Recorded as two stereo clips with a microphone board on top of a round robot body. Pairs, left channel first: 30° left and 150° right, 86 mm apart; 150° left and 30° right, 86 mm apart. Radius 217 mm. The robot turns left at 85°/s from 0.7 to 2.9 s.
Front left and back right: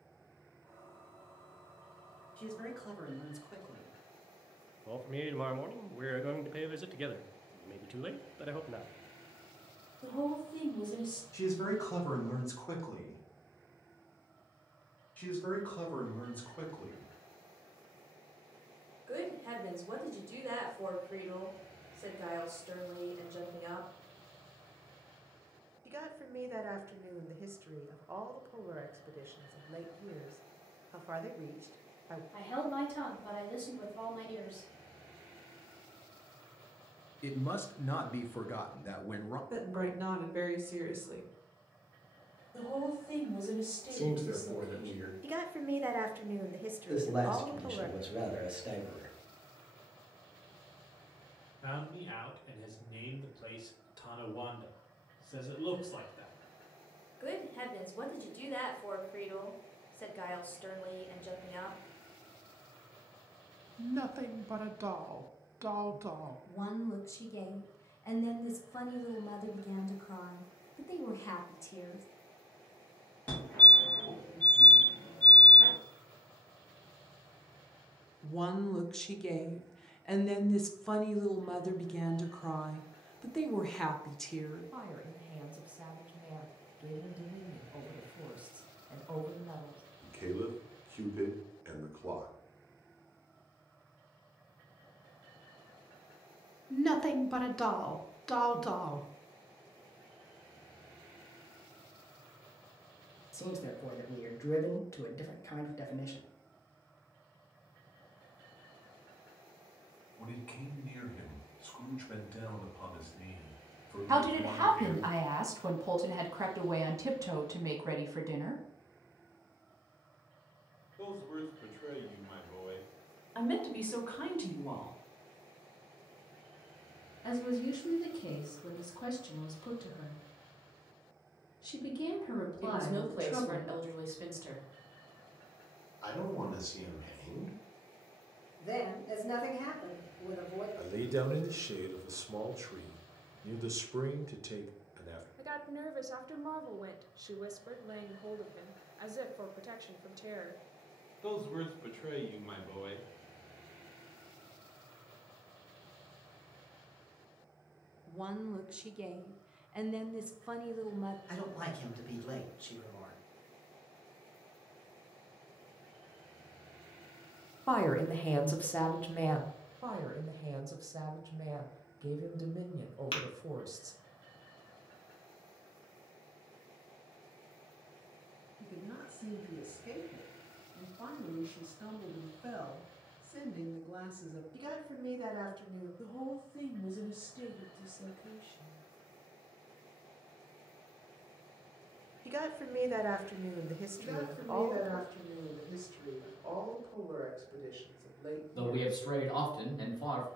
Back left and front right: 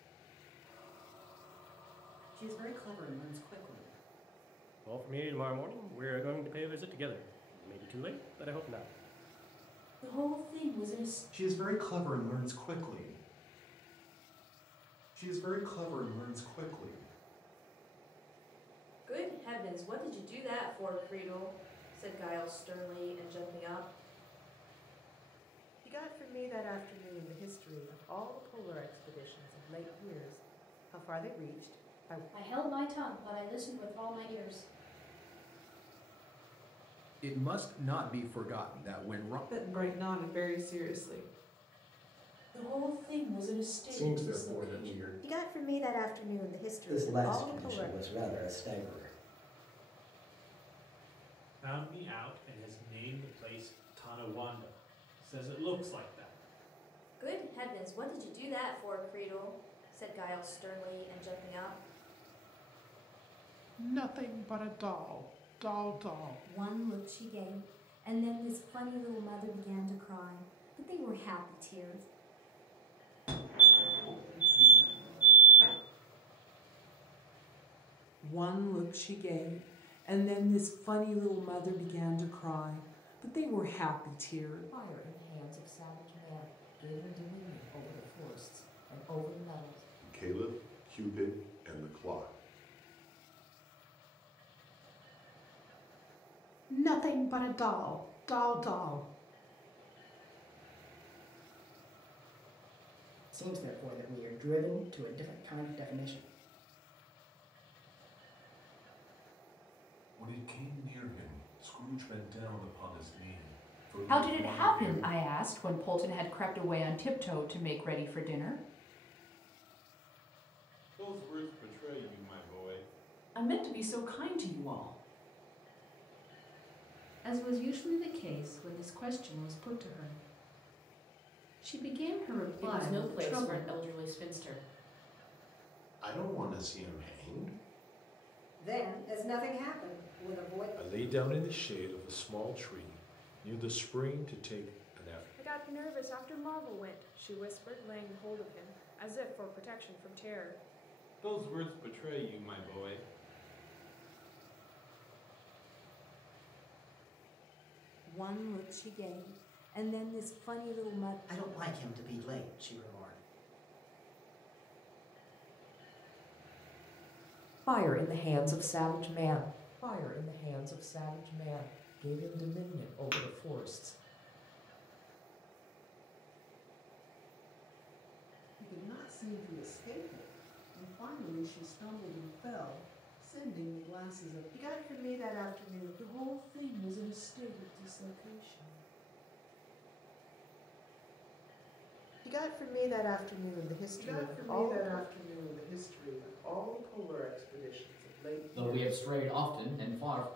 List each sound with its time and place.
2.4 s a man speaking: 25° right, 1.1 m; by 4.0 s 70° right, 1.1 m
4.9 s a man speaking: 75° right, 0.6 m
10.0 s a woman speaking: 30° left, 1.7 m
11.3 s a man speaking: 40° left, 1.3 m
15.2 s a man speaking: 100° left, 1.1 m
19.1 s a woman speaking: 105° right, 1.2 m
25.9 s a woman speaking: 175° right, 0.8 m
32.3 s a woman speaking: 40° right, 1.7 m
37.2 s a man speaking: 10° left, 0.7 m
39.5 s a woman speaking: 95° right, 1.2 m
42.5 s a woman speaking: 30° right, 1.8 m
43.9 s a man speaking: 70° right, 1.0 m
45.2 s a woman speaking: 160° left, 0.7 m
46.9 s a man speaking: 75° right, 1.2 m
51.6 s a man speaking: 15° left, 1.4 m
57.2 s a woman speaking: 95° left, 1.0 m
63.8 s a woman speaking: 110° right, 0.6 m
66.5 s a woman speaking: 15° left, 1.0 m
73.3 s a fire alarm: 5° left, 1.8 m
78.2 s a woman speaking: 110° left, 0.8 m
84.7 s a woman speaking: 140° left, 1.0 m
90.0 s a man speaking: 105° right, 1.0 m
96.7 s a woman speaking: 115° left, 0.7 m
103.3 s a man speaking: 15° right, 1.2 m
110.2 s a man speaking: 40° right, 1.5 m
114.1 s a woman speaking: 160° right, 1.0 m
121.0 s a man speaking: 90° left, 1.1 m
123.3 s a woman speaking: 95° left, 1.3 m
127.2 s a woman speaking: 50° left, 1.2 m
132.6 s a woman speaking: 100° right, 1.2 m
136.0 s a man speaking: 50° left, 1.5 m
138.6 s a woman speaking: 55° left, 1.3 m
140.8 s a man speaking: 145° right, 0.8 m
145.4 s a woman speaking: 155° right, 0.6 m
151.2 s a man speaking: 95° left, 1.0 m
158.1 s a woman speaking: 145° left, 0.7 m
161.3 s a man speaking: 85° left, 1.3 m
167.7 s a woman speaking: 95° left, 0.7 m
169.8 s a woman speaking: straight behind, 0.7 m
173.1 s tapping: 45° left, 0.7 m
178.6 s a woman speaking: 145° left, 0.9 m
184.5 s a woman speaking: 135° right, 1.0 m
186.0 s a woman speaking: 15° right, 0.9 m
192.2 s a woman speaking: 160° left, 0.6 m
194.0 s a woman speaking: 110° right, 1.2 m
198.6 s a man speaking: 5° right, 1.3 m